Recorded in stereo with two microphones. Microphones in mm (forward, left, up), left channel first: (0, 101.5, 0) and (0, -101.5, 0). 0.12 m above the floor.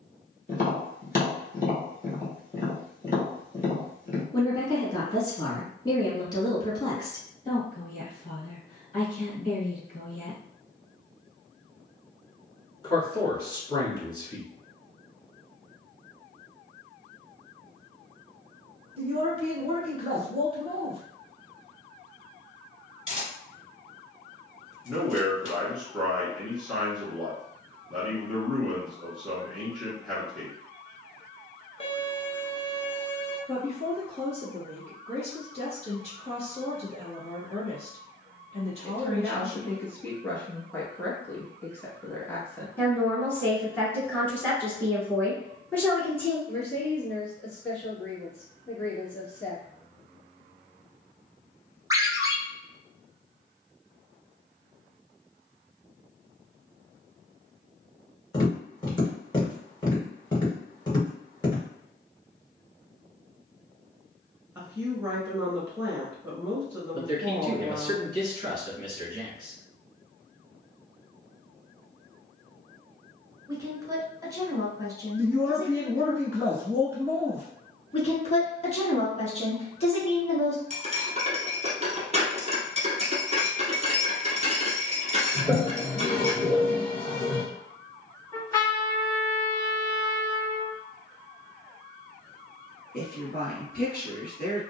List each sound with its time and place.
0.5 s tapping: 45° left (ahead or behind), 1.2 m
4.3 s a woman speaking: 20° left (ahead or behind), 1.1 m
7.5 s a woman speaking: 30° left (ahead or behind), 1.5 m
12.8 s a man speaking: 20° left (ahead or behind), 1.3 m
19.0 s a man speaking: 30° right (ahead or behind), 1.3 m
23.1 s a camera shutter: 30° right (ahead or behind), 1.9 m
24.9 s a man speaking: centre (ahead or behind), 1.5 m
31.8 s a violin: 35° left (ahead or behind), 0.8 m
33.5 s a woman speaking: 35° left (ahead or behind), 1.9 m
38.8 s a woman speaking: 10° left (ahead or behind), 1.5 m
42.8 s a woman speaking: 10° left (ahead or behind), 1.1 m
46.5 s a woman speaking: 10° left (ahead or behind), 1.8 m
51.9 s a ringtone: 15° right (ahead or behind), 0.8 m
58.3 s tapping: 20° left (ahead or behind), 1.7 m
64.5 s a woman speaking: 15° right (ahead or behind), 1.3 m
66.9 s a man speaking: 20° right (ahead or behind), 1.7 m
73.5 s a woman speaking: 15° right (ahead or behind), 1.1 m
75.2 s a man speaking: 10° right (ahead or behind), 1.2 m
77.9 s a woman speaking: 30° left (ahead or behind), 1.3 m
80.7 s cutlery clinking: 35° right (ahead or behind), 0.8 m
85.3 s a toilet flushing: 10° left (ahead or behind), 1.7 m
88.3 s a trumpet: 20° left (ahead or behind), 1.7 m
92.9 s a woman speaking: 50° left (ahead or behind), 1.8 m